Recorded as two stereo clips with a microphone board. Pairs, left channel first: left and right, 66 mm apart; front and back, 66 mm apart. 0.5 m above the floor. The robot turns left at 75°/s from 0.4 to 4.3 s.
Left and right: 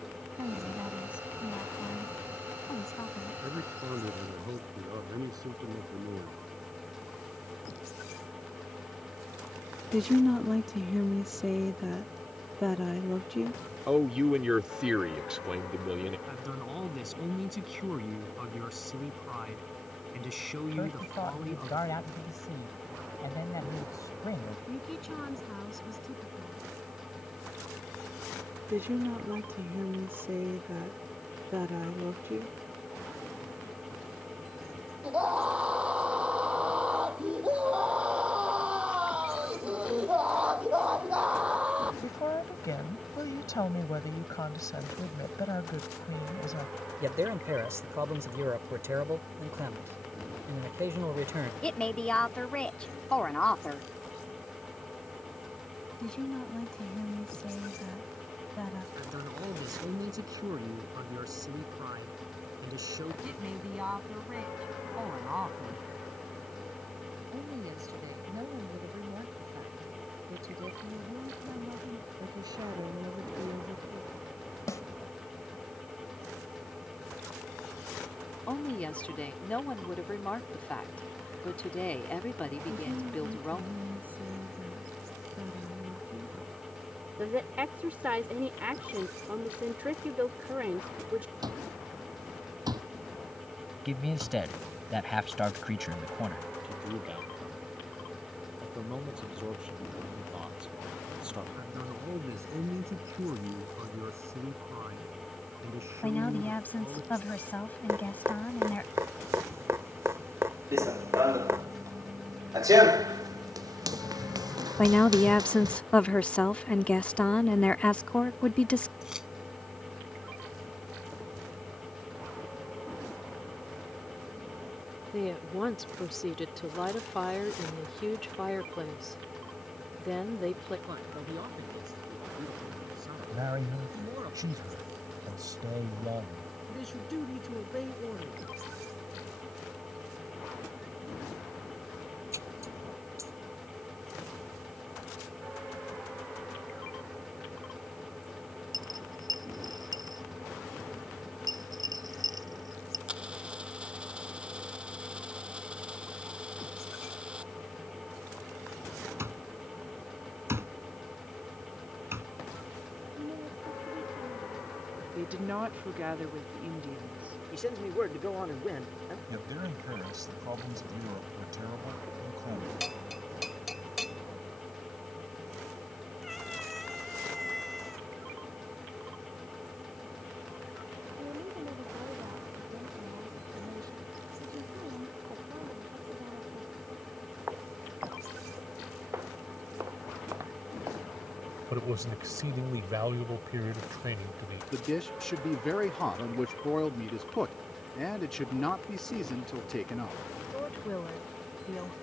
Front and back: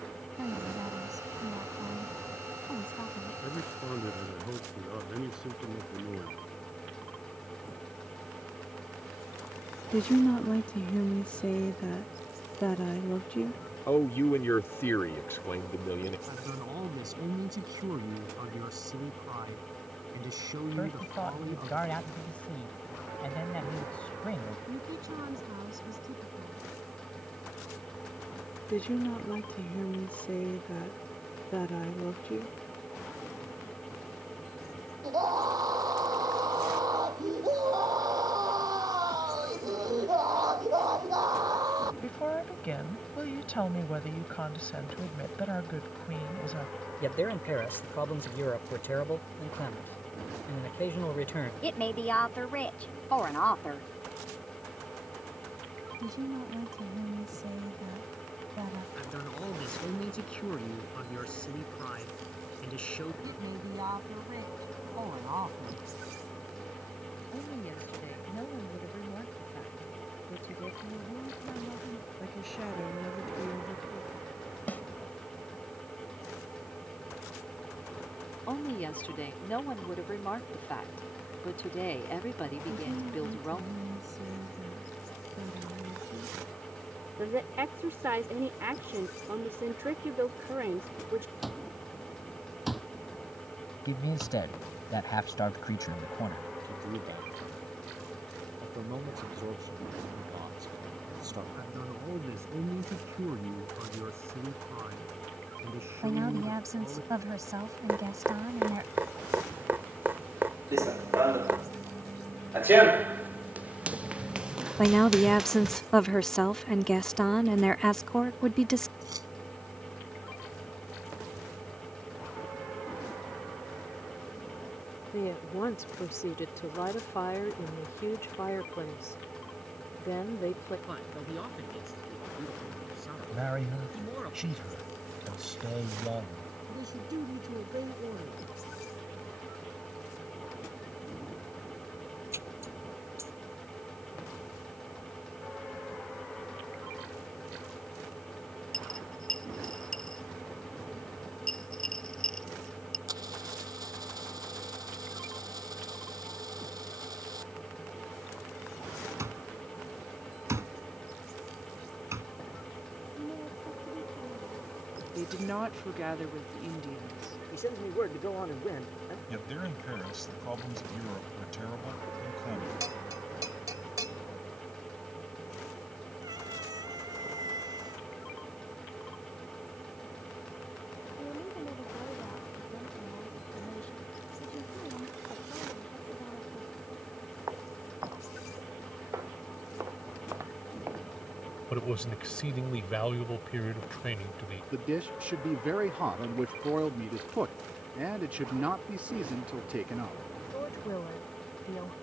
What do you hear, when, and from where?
0.4 s a woman speaking: 105° right; by 3.3 s 35° left
3.4 s a man speaking: 35° right; by 6.4 s 100° right
9.9 s a woman speaking: 10° right
13.9 s a man speaking: 20° right
16.3 s a man speaking: straight behind
20.8 s a man speaking: 70° left
24.7 s a woman speaking: 175° left
28.7 s a woman speaking: 55° right
35.0 s a scream: 165° right
42.0 s a woman speaking: 70° left
47.0 s a man speaking: 50° right
51.6 s a woman speaking: 35° left
56.0 s a woman speaking: 165° left
59.0 s a man speaking: 75° right
63.2 s a woman speaking: 160° right
67.3 s a woman speaking: 60° right
70.8 s a woman speaking: 60° right
72.2 s a woman speaking: 90° right
74.7 s a snare drum: 60° left
78.5 s a woman speaking: 40° left
82.7 s a woman speaking: 150° right
87.2 s a woman speaking: 145° right
91.4 s an alarm clock: 90° right
93.8 s a man speaking: 5° right
96.6 s a man speaking: 165° right
101.5 s a man speaking: 135° right
106.0 s a woman speaking: 150° left
107.9 s dripping: 125° right
110.7 s running footsteps: 135° right; by 115.8 s 95° right
114.8 s a woman speaking: 65° left
119.0 s keys jangling: 170° right
125.1 s a woman speaking: 5° left
130.9 s a man speaking: 95° right
133.3 s a man speaking: 95° right
136.7 s a man speaking: 175° left
142.3 s a splash: 135° right
148.7 s a dropped coin: 80° right
153.1 s a dropped coin: 165° right
159.2 s an alarm clock: 140° right
163.2 s a woman speaking: 95° right
165.2 s a woman speaking: 110° right
167.5 s a man speaking: 10° left
169.3 s a man speaking: 85° right
172.8 s a bell: 175° right
176.2 s a cat meowing: straight behind
181.2 s a woman speaking: 70° right
187.5 s footsteps: 145° right; by 191.5 s 130° right
191.7 s a man speaking: 75° right
194.7 s a man speaking: 160° left
200.5 s a woman speaking: 25° left